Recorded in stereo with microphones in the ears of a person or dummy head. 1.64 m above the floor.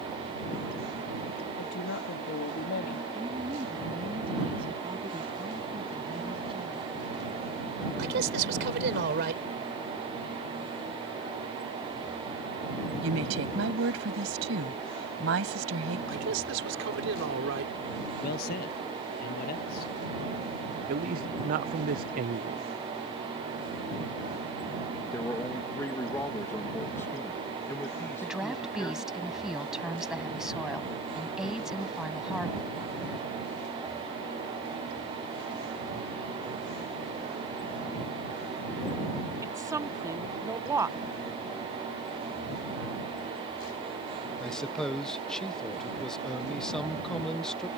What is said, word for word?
I guess this was covered in all right. You may take my word for this, too. My sister Higley. I guess this was covered in all right. Well said. And what else? At least not from this angle. There were only three revolvers on board the schooner. And with these, the draft beast in the field turns the heavy soil and aids in the final harvest. It's something, but what? I suppose she thought it was only some common strip.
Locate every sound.
1.6 s a woman speaking: 70° left (ahead or behind)
3.1 s a woman speaking: 30° right (ahead or behind)
8.0 s a man speaking: 65° right (ahead or behind)
13.0 s a woman speaking: 85° right
16.1 s a man speaking: 70° right (ahead or behind)
18.2 s a man speaking: 50° left (ahead or behind)
20.9 s a man speaking: 50° right (ahead or behind)
25.1 s a man speaking: 15° left (ahead or behind)
28.2 s a woman speaking: centre (ahead or behind)
39.4 s a woman speaking: 15° right (ahead or behind)
44.4 s a man speaking: centre (ahead or behind)